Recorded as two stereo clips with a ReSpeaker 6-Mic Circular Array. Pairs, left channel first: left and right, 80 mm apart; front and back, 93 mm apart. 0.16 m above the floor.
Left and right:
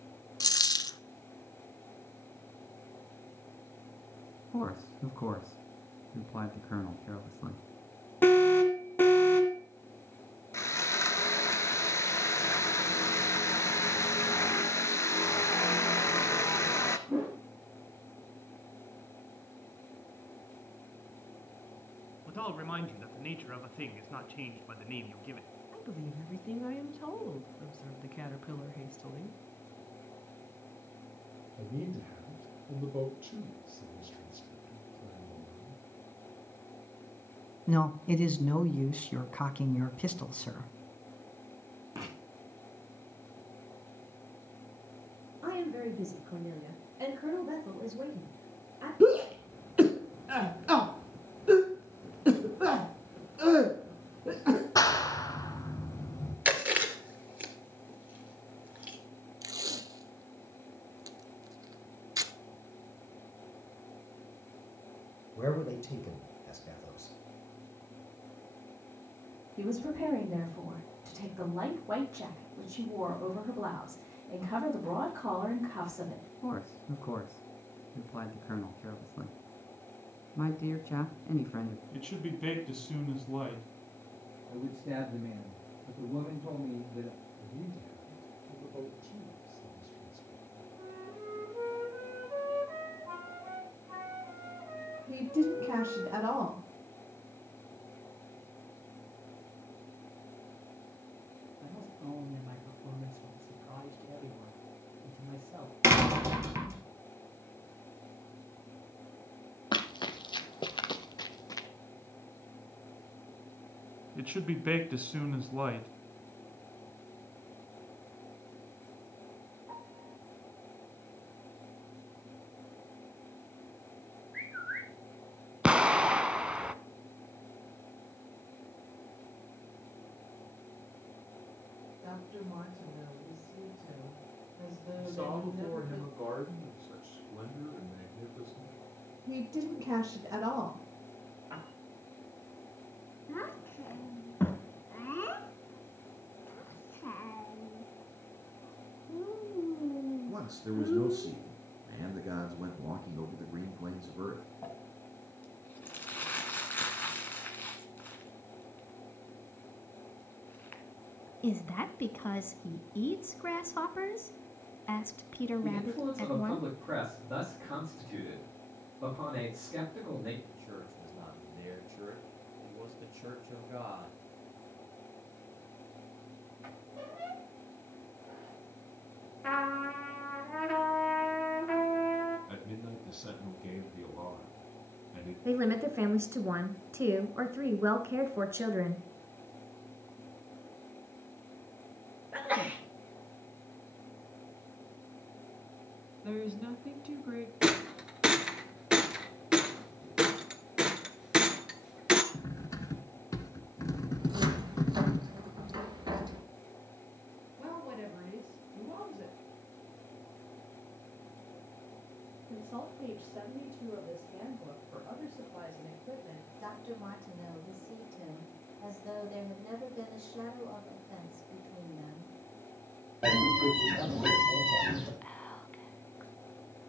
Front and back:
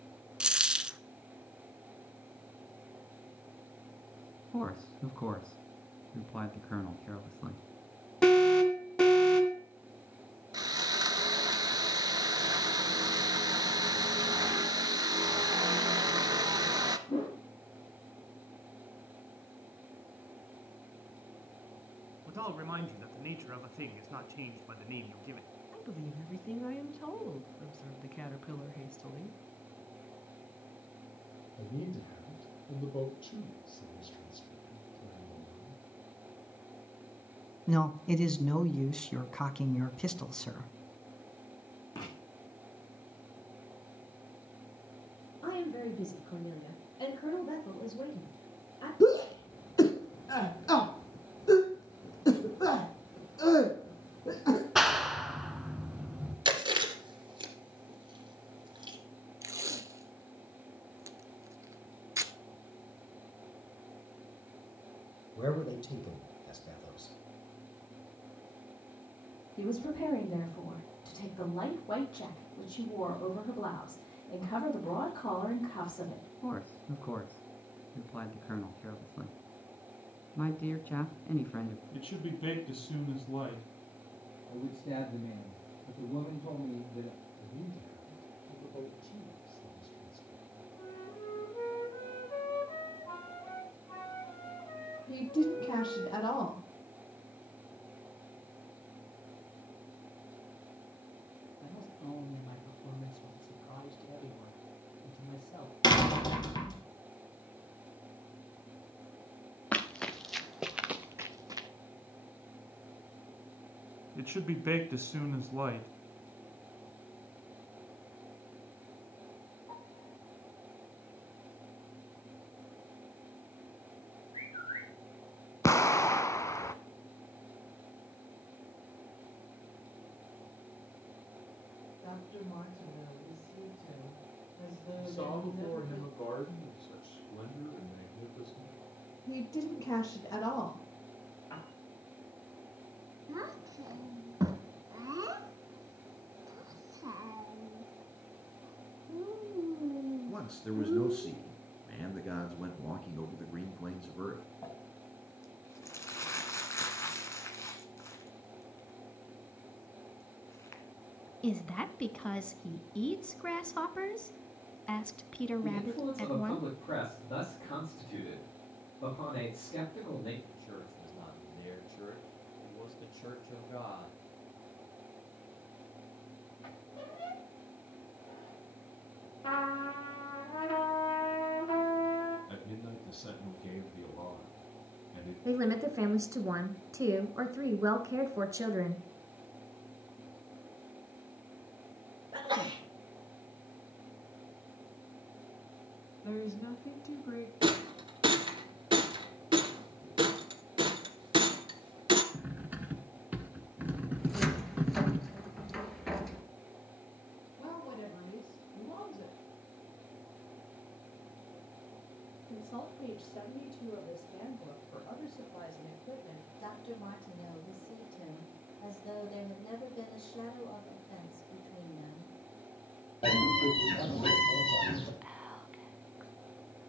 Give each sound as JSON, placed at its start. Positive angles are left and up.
{"t": 0.4, "sound": "a dropped coin", "azimuth_deg": 100, "distance_m": 0.6}
{"t": 4.5, "sound": "a man speaking", "azimuth_deg": 70, "distance_m": 1.3}
{"t": 8.2, "sound": "an alarm", "azimuth_deg": 70, "distance_m": 2.5}
{"t": 10.5, "sound": "sawing", "azimuth_deg": 140, "distance_m": 0.9}
{"t": 17.1, "sound": "a whoosh", "azimuth_deg": -25, "distance_m": 8.5}
{"t": 22.3, "sound": "a man speaking", "azimuth_deg": 145, "distance_m": 1.3}
{"t": 25.7, "sound": "a woman speaking", "azimuth_deg": 55, "distance_m": 1.1}
{"t": 31.6, "sound": "a man speaking", "azimuth_deg": -25, "distance_m": 5.0}
{"t": 37.7, "sound": "a man speaking", "azimuth_deg": 65, "distance_m": 1.0}
{"t": 42.0, "sound": "writing", "azimuth_deg": -45, "distance_m": 6.5}
{"t": 45.4, "sound": "a woman speaking", "azimuth_deg": -40, "distance_m": 4.5}
{"t": 49.0, "sound": "a shout", "azimuth_deg": -25, "distance_m": 1.4}
{"t": 54.8, "sound": "a clap", "azimuth_deg": 95, "distance_m": 1.5}
{"t": 56.5, "sound": "chewing", "azimuth_deg": -160, "distance_m": 2.5}
{"t": 59.4, "sound": "tape being pulled", "azimuth_deg": -125, "distance_m": 0.7}
{"t": 65.4, "sound": "a man speaking", "azimuth_deg": 35, "distance_m": 3.5}
{"t": 69.6, "sound": "a woman speaking", "azimuth_deg": -35, "distance_m": 7.5}
{"t": 76.4, "sound": "a man speaking", "azimuth_deg": 60, "distance_m": 1.4}
{"t": 81.9, "sound": "a man speaking", "azimuth_deg": 10, "distance_m": 4.5}
{"t": 84.5, "sound": "a man speaking", "azimuth_deg": -30, "distance_m": 7.5}
{"t": 87.4, "sound": "a man speaking", "azimuth_deg": -30, "distance_m": 8.0}
{"t": 90.8, "sound": "a flute", "azimuth_deg": -50, "distance_m": 9.5}
{"t": 95.1, "sound": "a woman speaking", "azimuth_deg": -35, "distance_m": 5.0}
{"t": 101.6, "sound": "a man speaking", "azimuth_deg": -30, "distance_m": 4.5}
{"t": 105.8, "sound": "a door slam", "azimuth_deg": -35, "distance_m": 3.0}
{"t": 109.7, "sound": "running footsteps", "azimuth_deg": 75, "distance_m": 1.9}
{"t": 114.2, "sound": "a man speaking", "azimuth_deg": -145, "distance_m": 1.5}
{"t": 119.7, "sound": "a piano", "azimuth_deg": -20, "distance_m": 7.0}
{"t": 124.3, "sound": "a bird", "azimuth_deg": 0, "distance_m": 5.0}
{"t": 125.6, "sound": "an explosion", "azimuth_deg": -25, "distance_m": 0.8}
{"t": 132.0, "sound": "a woman speaking", "azimuth_deg": -45, "distance_m": 8.5}
{"t": 135.0, "sound": "a man speaking", "azimuth_deg": -25, "distance_m": 7.0}
{"t": 139.3, "sound": "a woman speaking", "azimuth_deg": -50, "distance_m": 4.5}
{"t": 141.5, "sound": "a piano", "azimuth_deg": -50, "distance_m": 7.5}
{"t": 143.3, "sound": "a child speaking", "azimuth_deg": 145, "distance_m": 1.1}
{"t": 150.3, "sound": "a man speaking", "azimuth_deg": -80, "distance_m": 1.6}
{"t": 154.6, "sound": "crumpling", "azimuth_deg": 40, "distance_m": 1.8}
{"t": 161.4, "sound": "a woman speaking", "azimuth_deg": 65, "distance_m": 1.2}
{"t": 165.6, "sound": "a man speaking", "azimuth_deg": -20, "distance_m": 7.5}
{"t": 170.4, "sound": "a man speaking", "azimuth_deg": -45, "distance_m": 3.5}
{"t": 176.6, "sound": "a squeak", "azimuth_deg": -40, "distance_m": 8.5}
{"t": 179.4, "sound": "a trumpet", "azimuth_deg": 15, "distance_m": 3.0}
{"t": 182.5, "sound": "a man speaking", "azimuth_deg": -10, "distance_m": 7.5}
{"t": 185.4, "sound": "a woman speaking", "azimuth_deg": -135, "distance_m": 1.8}
{"t": 192.3, "sound": "a sneeze", "azimuth_deg": -160, "distance_m": 2.0}
{"t": 196.2, "sound": "a woman speaking", "azimuth_deg": -30, "distance_m": 1.4}
{"t": 197.6, "sound": "a rattle", "azimuth_deg": -170, "distance_m": 1.2}
{"t": 202.3, "sound": "cutlery clinking", "azimuth_deg": 115, "distance_m": 1.2}
{"t": 204.2, "sound": "a cupboard door", "azimuth_deg": -85, "distance_m": 2.0}
{"t": 207.6, "sound": "a woman speaking", "azimuth_deg": -20, "distance_m": 3.5}
{"t": 212.5, "sound": "a woman speaking", "azimuth_deg": -25, "distance_m": 5.0}
{"t": 216.6, "sound": "a woman speaking", "azimuth_deg": -25, "distance_m": 8.5}
{"t": 223.2, "sound": "a scream", "azimuth_deg": -15, "distance_m": 6.5}
{"t": 225.2, "sound": "whispering", "azimuth_deg": 125, "distance_m": 1.4}